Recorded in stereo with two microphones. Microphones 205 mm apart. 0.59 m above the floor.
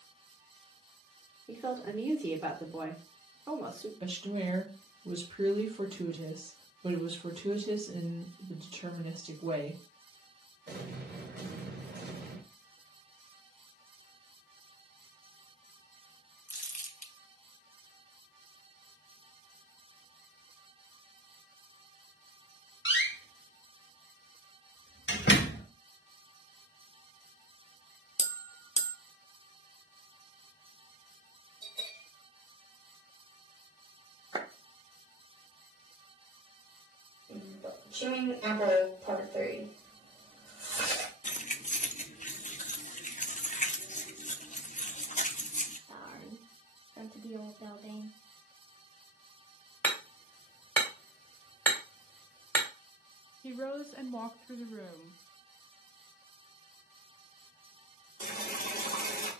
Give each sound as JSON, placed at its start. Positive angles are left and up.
{"t": 1.5, "sound": "a woman speaking", "side_deg": -10, "distance_m": 1.3}
{"t": 4.0, "sound": "a woman speaking", "side_deg": -30, "distance_m": 1.2}
{"t": 10.7, "sound": "an explosion", "side_deg": -55, "distance_m": 1.5}
{"t": 16.5, "sound": "crumpling", "side_deg": 40, "distance_m": 1.0}
{"t": 22.9, "sound": "a door slam", "side_deg": 75, "distance_m": 1.3}
{"t": 28.2, "sound": "a bell", "side_deg": 35, "distance_m": 0.7}
{"t": 31.6, "sound": "a bell", "side_deg": -25, "distance_m": 1.4}
{"t": 34.4, "sound": "a clap", "side_deg": -25, "distance_m": 0.8}
{"t": 37.3, "sound": "chewing", "side_deg": -35, "distance_m": 2.0}
{"t": 41.2, "sound": "keys jangling", "side_deg": 40, "distance_m": 0.5}
{"t": 45.9, "sound": "a woman speaking", "side_deg": -30, "distance_m": 0.9}
{"t": 49.8, "sound": "hammering", "side_deg": 10, "distance_m": 1.9}
{"t": 53.4, "sound": "a woman speaking", "side_deg": 10, "distance_m": 0.6}
{"t": 58.2, "sound": "boiling", "side_deg": 50, "distance_m": 1.3}